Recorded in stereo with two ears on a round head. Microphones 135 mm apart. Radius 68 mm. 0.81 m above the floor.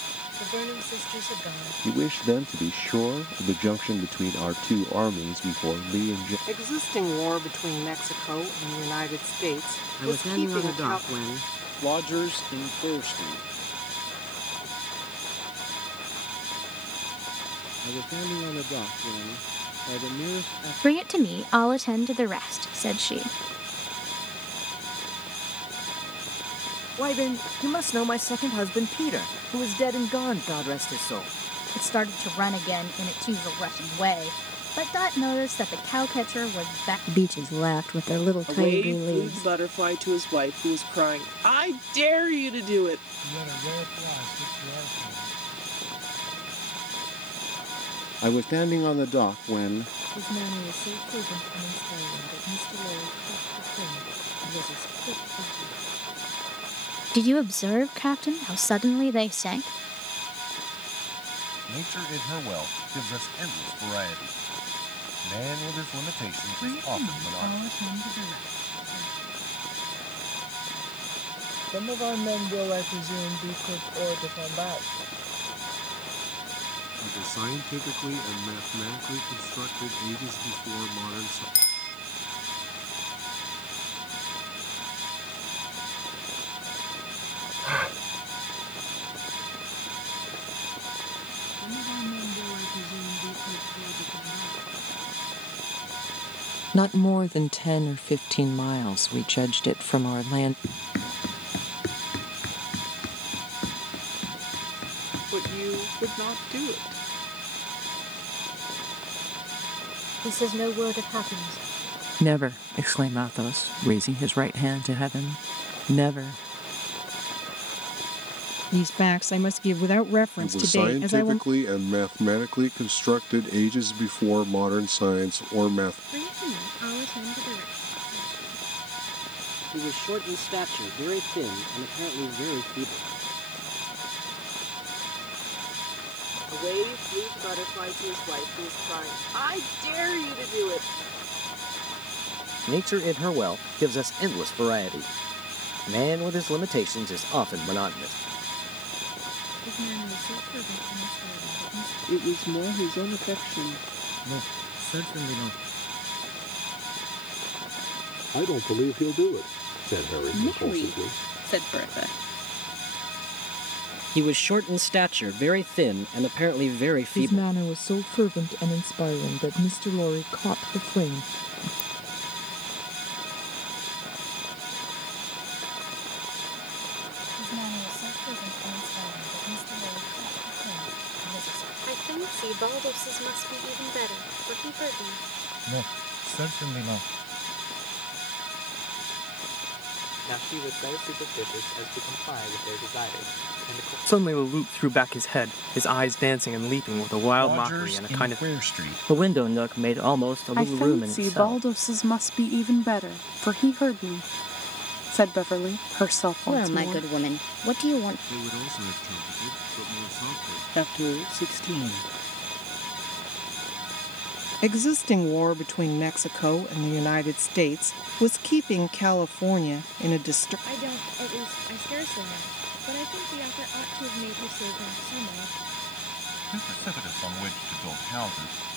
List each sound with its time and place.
0.4 s a woman speaking: 70° right (ahead or behind)
1.8 s a man speaking: 15° right (ahead or behind)
6.5 s a woman speaking: 5° left (ahead or behind)
10.0 s a man speaking: 5° right (ahead or behind)
11.8 s a man speaking: 35° left (ahead or behind)
17.8 s a man speaking: 40° left (ahead or behind)
20.8 s a woman speaking: centre (ahead or behind)
27.0 s a man speaking: 15° left (ahead or behind)
31.8 s a woman speaking: 20° left (ahead or behind)
37.1 s a woman speaking: 20° left (ahead or behind)
38.5 s a woman speaking: 45° right (ahead or behind)
43.2 s a man speaking: 70° right (ahead or behind)
48.2 s a man speaking: 50° left (ahead or behind)
50.1 s a woman speaking: 40° left (ahead or behind)
57.1 s a woman speaking: centre (ahead or behind)
61.7 s a man speaking: 15° right (ahead or behind)
66.6 s a woman speaking: 80° right
71.7 s a woman speaking: 25° right (ahead or behind)
77.0 s a man speaking: 20° right (ahead or behind)
81.5 s a bicycle bell: 85° left
87.6 s a gasp: 10° right (ahead or behind)
91.6 s a woman speaking: 85° left
96.7 s a woman speaking: 35° left (ahead or behind)
100.6 s running footsteps: 75° left (ahead or behind); by 106.2 s 80° left
105.3 s a woman speaking: 75° right (ahead or behind)
110.2 s a woman speaking: 20° right (ahead or behind)
112.2 s a woman speaking: 15° right (ahead or behind)
118.7 s a woman speaking: 40° left (ahead or behind)
120.4 s a man speaking: 30° right (ahead or behind)
126.1 s a woman speaking: 70° right (ahead or behind)
129.7 s a man speaking: 40° right (ahead or behind)
136.5 s a woman speaking: 20° right (ahead or behind)
142.7 s a man speaking: 25° right (ahead or behind)
149.7 s a woman speaking: 75° left (ahead or behind)
152.1 s a woman speaking: 60° left (ahead or behind)
154.2 s a man speaking: 80° right
158.3 s a man speaking: 55° left (ahead or behind)
160.3 s a woman speaking: 65° left (ahead or behind)
164.2 s a man speaking: 50° right (ahead or behind)
167.2 s a woman speaking: 35° left (ahead or behind)
171.8 s a ringtone: 35° left (ahead or behind)
177.4 s a woman speaking: 45° right (ahead or behind)
181.9 s a woman speaking: 70° right (ahead or behind)
185.7 s a man speaking: 75° right (ahead or behind)
190.3 s a man speaking: 35° left (ahead or behind)
194.1 s a man speaking: 15° left (ahead or behind)
197.4 s a man speaking: 80° right
199.1 s a man speaking: 15° right (ahead or behind)
200.6 s a woman speaking: 20° left (ahead or behind)
206.5 s a woman speaking: 50° left (ahead or behind)
208.3 s a man speaking: 85° right
210.8 s a man speaking: 40° left (ahead or behind)
214.6 s a woman speaking: 50° left (ahead or behind)
220.7 s a woman speaking: 65° right (ahead or behind)
226.5 s a man speaking: 15° left (ahead or behind)